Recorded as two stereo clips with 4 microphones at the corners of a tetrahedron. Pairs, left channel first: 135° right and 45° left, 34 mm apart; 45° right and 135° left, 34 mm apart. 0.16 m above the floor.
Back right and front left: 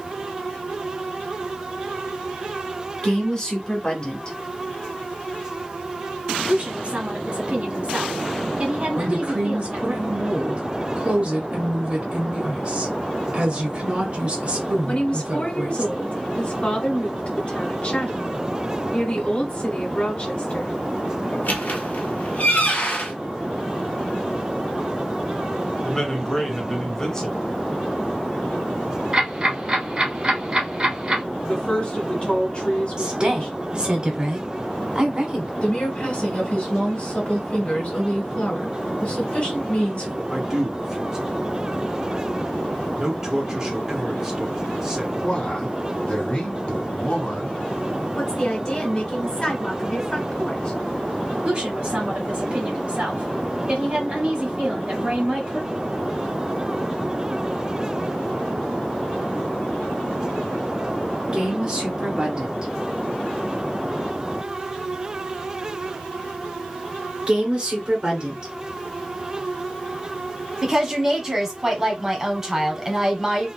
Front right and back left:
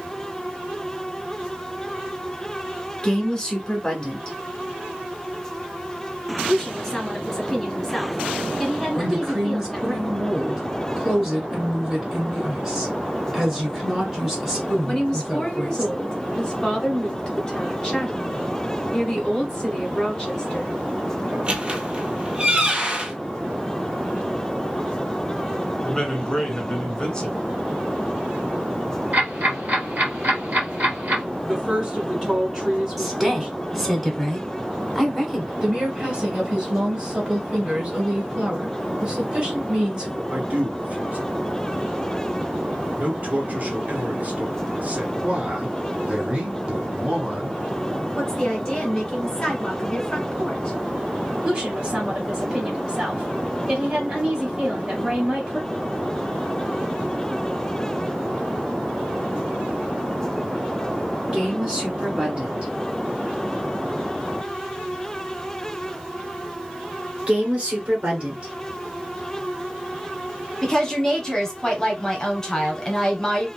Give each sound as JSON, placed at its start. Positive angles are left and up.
{"t": 3.0, "sound": "a woman speaking", "azimuth_deg": -100, "distance_m": 1.3}
{"t": 6.5, "sound": "a woman speaking", "azimuth_deg": 40, "distance_m": 1.6}
{"t": 8.9, "sound": "a woman speaking", "azimuth_deg": 65, "distance_m": 2.0}
{"t": 14.8, "sound": "a woman speaking", "azimuth_deg": -115, "distance_m": 1.6}
{"t": 21.3, "sound": "a squeak", "azimuth_deg": -160, "distance_m": 1.0}
{"t": 25.8, "sound": "a man speaking", "azimuth_deg": -85, "distance_m": 1.3}
{"t": 29.1, "sound": "ticking", "azimuth_deg": 110, "distance_m": 2.0}
{"t": 31.4, "sound": "a woman speaking", "azimuth_deg": -145, "distance_m": 1.9}
{"t": 33.0, "sound": "a woman speaking", "azimuth_deg": 50, "distance_m": 1.1}
{"t": 35.6, "sound": "a woman speaking", "azimuth_deg": -155, "distance_m": 2.0}
{"t": 40.3, "sound": "a man speaking", "azimuth_deg": 110, "distance_m": 1.5}
{"t": 45.2, "sound": "a man speaking", "azimuth_deg": -170, "distance_m": 1.9}
{"t": 48.2, "sound": "a woman speaking", "azimuth_deg": -110, "distance_m": 1.4}
{"t": 51.4, "sound": "a woman speaking", "azimuth_deg": 75, "distance_m": 2.0}
{"t": 61.3, "sound": "a woman speaking", "azimuth_deg": 90, "distance_m": 1.7}
{"t": 67.3, "sound": "a woman speaking", "azimuth_deg": 95, "distance_m": 2.0}
{"t": 70.6, "sound": "a woman speaking", "azimuth_deg": -5, "distance_m": 1.2}